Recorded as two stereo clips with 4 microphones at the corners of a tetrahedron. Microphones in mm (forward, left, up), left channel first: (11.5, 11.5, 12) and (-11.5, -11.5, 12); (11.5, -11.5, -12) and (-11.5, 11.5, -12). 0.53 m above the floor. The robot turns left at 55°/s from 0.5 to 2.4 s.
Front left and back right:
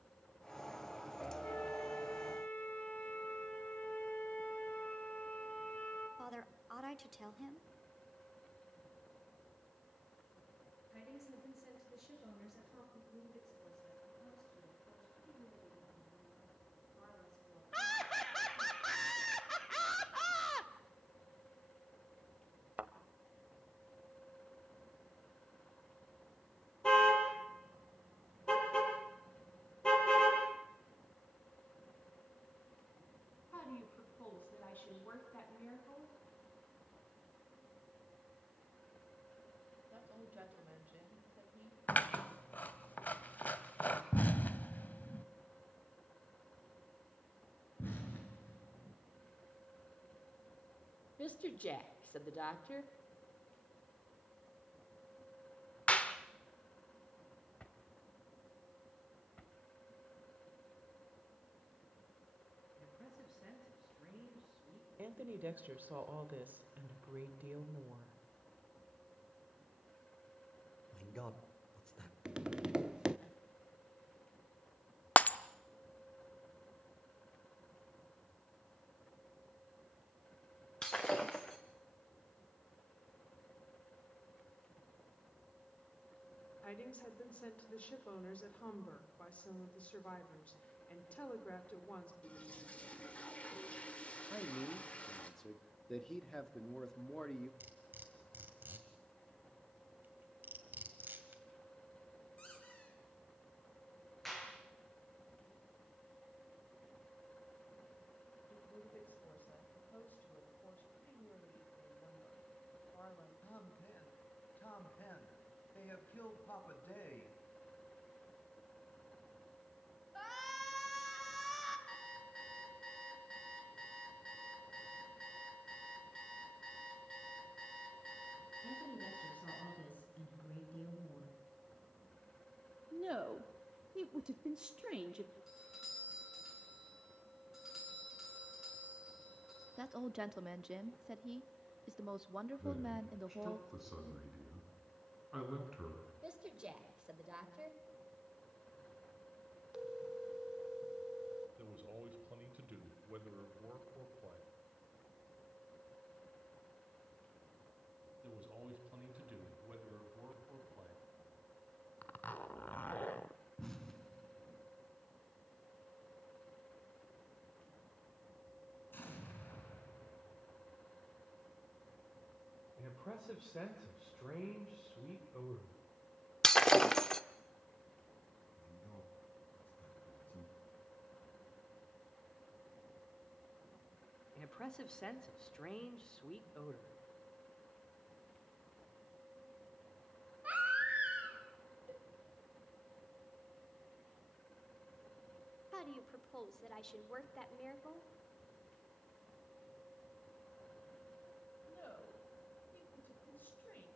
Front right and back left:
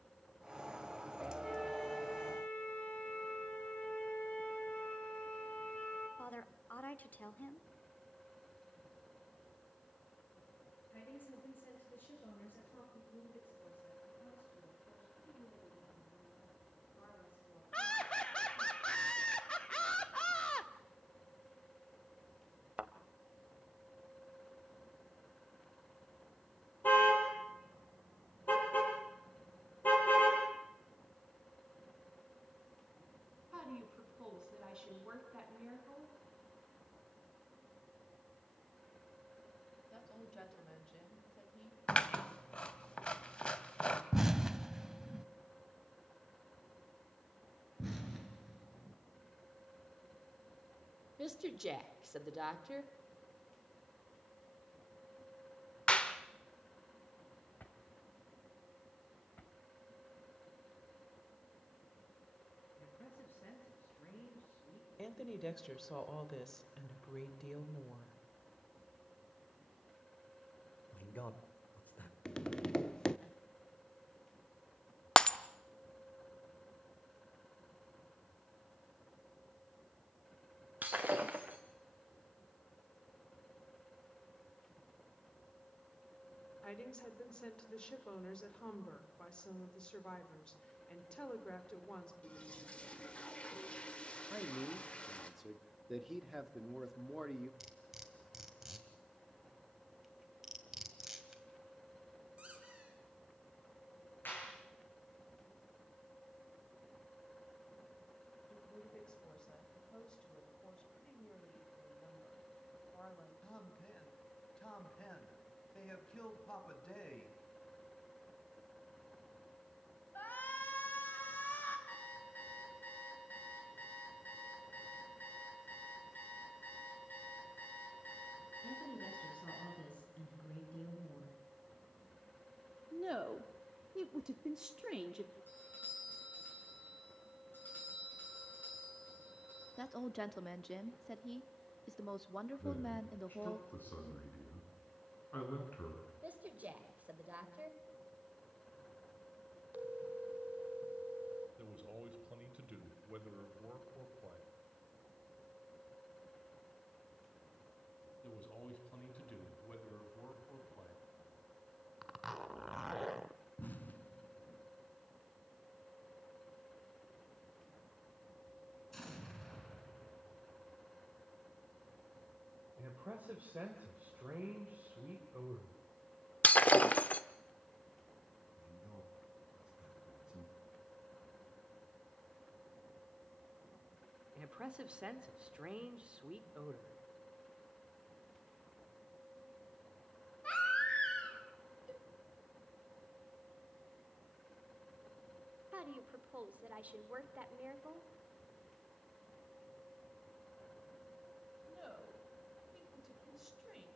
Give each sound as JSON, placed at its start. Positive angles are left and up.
{"t": 1.4, "sound": "a flute", "azimuth_deg": 55, "distance_m": 2.5}
{"t": 6.2, "sound": "a woman speaking", "azimuth_deg": -45, "distance_m": 1.1}
{"t": 10.9, "sound": "a woman speaking", "azimuth_deg": -55, "distance_m": 8.0}
{"t": 12.9, "sound": "a woman speaking", "azimuth_deg": -35, "distance_m": 8.0}
{"t": 17.7, "sound": "laughter", "azimuth_deg": -25, "distance_m": 1.3}
{"t": 22.8, "sound": "a thud", "azimuth_deg": -175, "distance_m": 1.0}
{"t": 26.8, "sound": "a car horn", "azimuth_deg": -20, "distance_m": 7.0}
{"t": 33.5, "sound": "a woman speaking", "azimuth_deg": 70, "distance_m": 5.0}
{"t": 39.9, "sound": "a woman speaking", "azimuth_deg": -110, "distance_m": 3.5}
{"t": 41.9, "sound": "scissors", "azimuth_deg": 10, "distance_m": 1.2}
{"t": 44.1, "sound": "an explosion", "azimuth_deg": 65, "distance_m": 0.6}
{"t": 47.8, "sound": "an explosion", "azimuth_deg": 50, "distance_m": 3.5}
{"t": 51.2, "sound": "a woman speaking", "azimuth_deg": 60, "distance_m": 1.6}
{"t": 55.9, "sound": "a clap", "azimuth_deg": 5, "distance_m": 1.4}
{"t": 57.6, "sound": "a drawer", "azimuth_deg": -10, "distance_m": 1.6}
{"t": 62.8, "sound": "a man speaking", "azimuth_deg": -60, "distance_m": 8.0}
{"t": 65.0, "sound": "a woman speaking", "azimuth_deg": -120, "distance_m": 1.8}
{"t": 70.9, "sound": "a man speaking", "azimuth_deg": -20, "distance_m": 1.9}
{"t": 72.2, "sound": "tapping", "azimuth_deg": -90, "distance_m": 0.7}
{"t": 75.2, "sound": "breaking glass", "azimuth_deg": 15, "distance_m": 0.5}
{"t": 80.8, "sound": "breaking glass", "azimuth_deg": 105, "distance_m": 3.0}
{"t": 86.6, "sound": "a woman speaking", "azimuth_deg": 10, "distance_m": 2.0}
{"t": 92.2, "sound": "a toilet flushing", "azimuth_deg": 5, "distance_m": 1.8}
{"t": 94.3, "sound": "a man speaking", "azimuth_deg": 75, "distance_m": 1.1}
{"t": 97.6, "sound": "cutlery clinking", "azimuth_deg": -145, "distance_m": 1.9}
{"t": 102.4, "sound": "a squeak", "azimuth_deg": 85, "distance_m": 5.0}
{"t": 104.2, "sound": "a clap", "azimuth_deg": -40, "distance_m": 9.5}
{"t": 108.5, "sound": "a woman speaking", "azimuth_deg": 20, "distance_m": 3.5}
{"t": 113.4, "sound": "a man speaking", "azimuth_deg": 20, "distance_m": 3.5}
{"t": 120.2, "sound": "a shout", "azimuth_deg": -45, "distance_m": 3.0}
{"t": 121.9, "sound": "an alarm clock", "azimuth_deg": -20, "distance_m": 5.0}
{"t": 128.6, "sound": "a woman speaking", "azimuth_deg": 5, "distance_m": 5.5}
{"t": 132.9, "sound": "a woman speaking", "azimuth_deg": -175, "distance_m": 1.1}
{"t": 135.5, "sound": "a doorbell", "azimuth_deg": -55, "distance_m": 7.0}
{"t": 139.8, "sound": "a woman speaking", "azimuth_deg": -110, "distance_m": 0.6}
{"t": 142.6, "sound": "a man speaking", "azimuth_deg": -55, "distance_m": 6.5}
{"t": 146.2, "sound": "a woman speaking", "azimuth_deg": 165, "distance_m": 2.5}
{"t": 149.7, "sound": "a phone ringing", "azimuth_deg": 155, "distance_m": 1.5}
{"t": 151.6, "sound": "a man speaking", "azimuth_deg": -175, "distance_m": 2.5}
{"t": 158.2, "sound": "a man speaking", "azimuth_deg": -90, "distance_m": 3.0}
{"t": 162.0, "sound": "a zipper", "azimuth_deg": 55, "distance_m": 1.0}
{"t": 163.6, "sound": "an explosion", "azimuth_deg": -30, "distance_m": 0.8}
{"t": 168.9, "sound": "an explosion", "azimuth_deg": 35, "distance_m": 3.0}
{"t": 172.8, "sound": "a man speaking", "azimuth_deg": 105, "distance_m": 2.5}
{"t": 176.4, "sound": "breaking glass", "azimuth_deg": -25, "distance_m": 0.8}
{"t": 178.6, "sound": "a man speaking", "azimuth_deg": 75, "distance_m": 6.0}
{"t": 184.3, "sound": "a man speaking", "azimuth_deg": 100, "distance_m": 1.5}
{"t": 190.4, "sound": "a baby crying", "azimuth_deg": -95, "distance_m": 4.5}
{"t": 191.9, "sound": "a cowbell", "azimuth_deg": -165, "distance_m": 3.0}
{"t": 195.7, "sound": "a woman speaking", "azimuth_deg": 115, "distance_m": 1.3}
{"t": 201.6, "sound": "a woman speaking", "azimuth_deg": 55, "distance_m": 3.5}